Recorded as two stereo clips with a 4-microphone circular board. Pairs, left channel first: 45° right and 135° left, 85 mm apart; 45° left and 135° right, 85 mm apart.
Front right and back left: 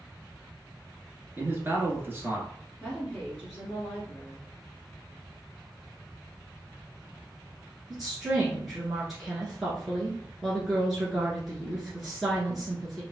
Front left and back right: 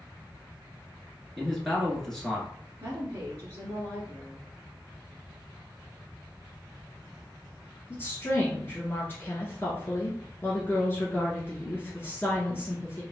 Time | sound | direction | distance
1.4 | a man speaking | 125° left | 1.2 m
2.8 | a woman speaking | 110° right | 1.3 m
7.9 | a woman speaking | 55° left | 1.1 m